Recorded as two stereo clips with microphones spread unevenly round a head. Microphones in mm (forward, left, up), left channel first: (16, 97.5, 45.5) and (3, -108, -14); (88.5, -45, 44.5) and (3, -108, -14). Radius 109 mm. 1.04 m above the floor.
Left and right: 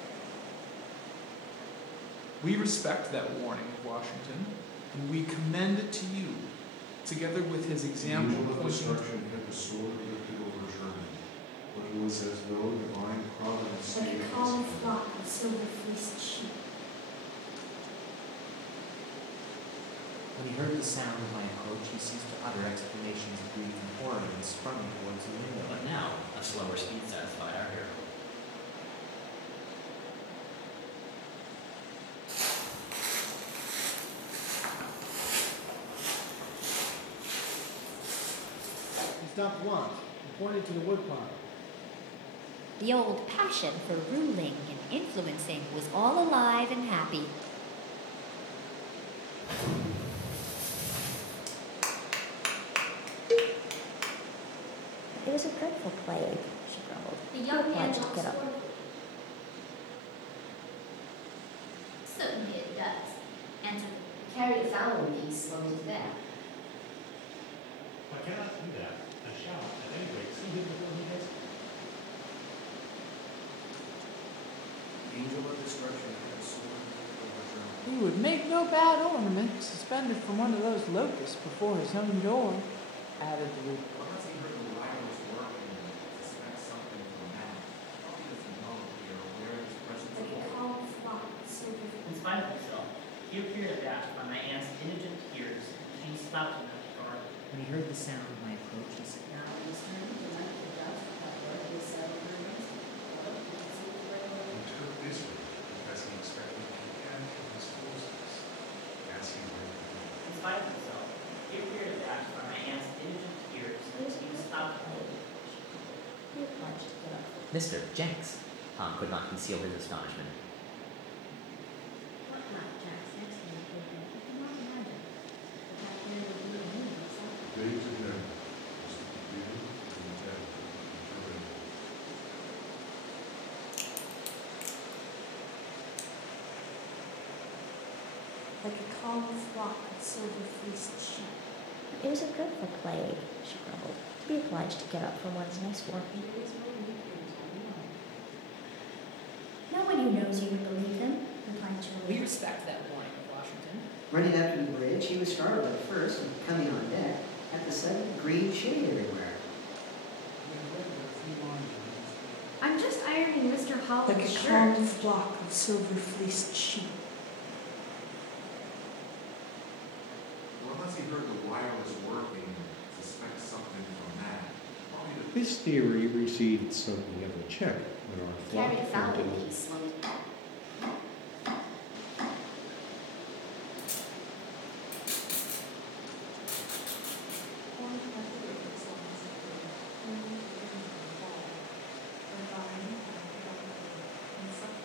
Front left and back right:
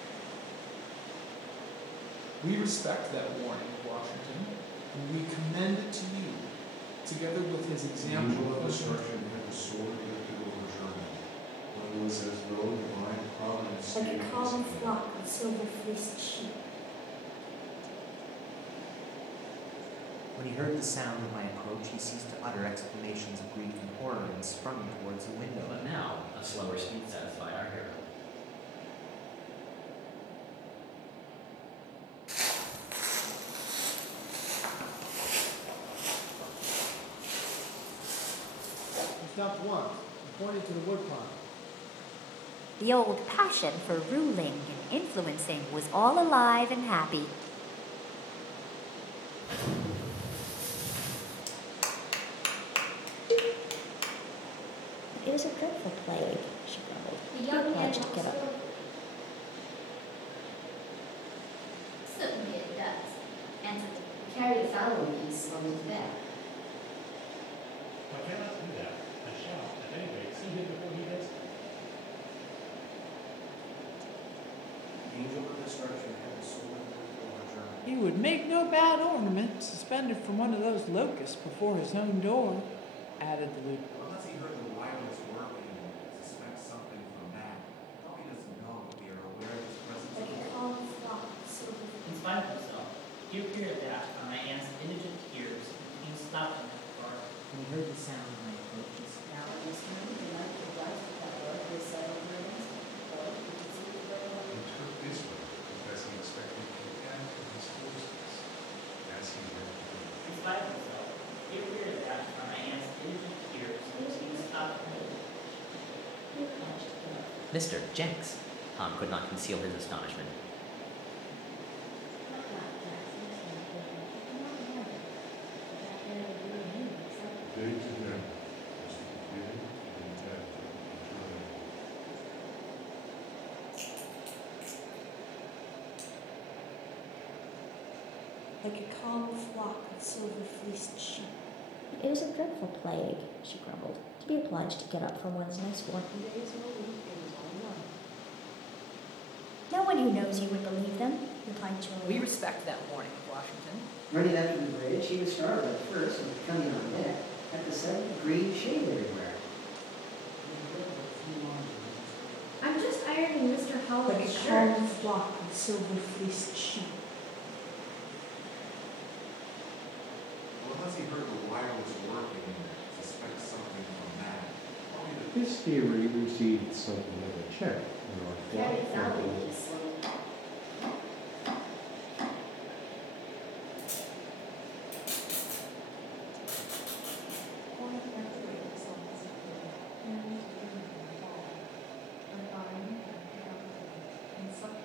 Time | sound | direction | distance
2.4 | a man speaking | straight behind | 1.0 m
8.0 | a man speaking | 150° right | 3 m
13.9 | a woman speaking | 70° right | 1.9 m
20.4 | a man speaking | 140° right | 0.9 m
25.7 | a man speaking | 155° left | 1.2 m
32.3 | footsteps | 20° right | 1.3 m
39.2 | a man speaking | 30° left | 0.5 m
42.8 | a woman speaking | 50° right | 0.6 m
49.4 | an explosion | 170° left | 3.5 m
51.5 | a clap | 15° right | 1.2 m
53.3 | a cowbell | 5° right | 0.6 m
55.1 | a woman speaking | 5° right | 0.6 m
57.3 | a woman speaking | 105° left | 1.9 m
62.1 | a woman speaking | 55° left | 1.8 m
64.2 | a woman speaking | 160° right | 3.5 m
68.1 | a man speaking | 135° left | 2.5 m
75.0 | a man speaking | 140° left | 1.3 m
77.9 | a woman speaking | 10° left | 0.5 m
83.9 | a man speaking | 40° left | 2 m
90.1 | a woman speaking | 140° right | 3.5 m
92.0 | a man speaking | 145° right | 3 m
97.5 | a man speaking | 145° left | 0.5 m
99.2 | a man speaking | 115° right | 1.4 m
104.5 | a man speaking | 40° left | 2 m
110.2 | a man speaking | straight behind | 3 m
113.8 | a woman speaking | 165° left | 1.4 m
117.5 | a man speaking | 115° right | 0.6 m
122.3 | a woman speaking | 125° left | 0.7 m
127.4 | a man speaking | 55° left | 1.5 m
133.7 | a crack | 130° left | 0.8 m
138.6 | a woman speaking | 5° right | 0.9 m
141.9 | a woman speaking | 30° right | 0.6 m
146.1 | a woman speaking | 65° right | 1.4 m
149.7 | a woman speaking | 60° right | 1.6 m
152.1 | a man speaking | 60° right | 1.0 m
154.1 | a man speaking | 95° left | 2 m
160.4 | a man speaking | 165° right | 1.2 m
162.6 | a woman speaking | 70° left | 0.7 m
164.1 | a woman speaking | 140° left | 0.9 m
170.6 | a man speaking | 40° left | 1.6 m
175.3 | a man speaking | 145° left | 0.8 m
178.4 | a woman speaking | 95° left | 1.2 m
180.0 | chopping | 140° right | 3.5 m
183.8 | tape being pulled | 40° left | 2 m
187.7 | a woman speaking | straight behind | 3.5 m